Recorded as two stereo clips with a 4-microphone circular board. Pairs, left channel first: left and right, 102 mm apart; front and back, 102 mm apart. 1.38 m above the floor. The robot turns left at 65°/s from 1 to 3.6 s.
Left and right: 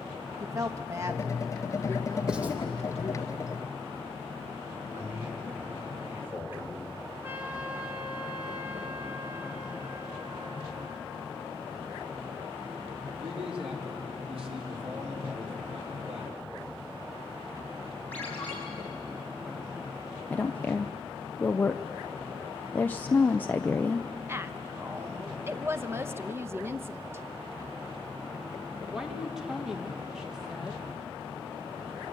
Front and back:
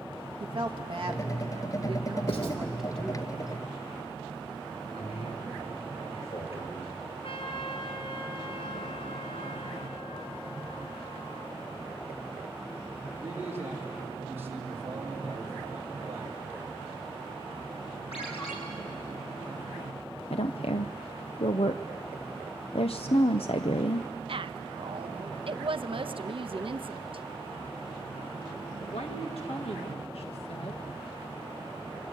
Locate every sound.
0.4 s a woman speaking: 150° right, 2 m; by 3.3 s 65° left, 2 m
2.3 s writing: 5° right, 3 m; by 2.6 s 25° right, 3 m
4.9 s a man speaking: 20° right, 6 m
7.2 s a trumpet: 15° right, 3.5 m
13.2 s a man speaking: 115° right, 5 m
18.1 s a ringtone: 15° left, 6 m
20.3 s a woman speaking: 20° left, 0.5 m
24.3 s a woman speaking: 155° right, 0.9 m
28.9 s a woman speaking: 5° right, 2 m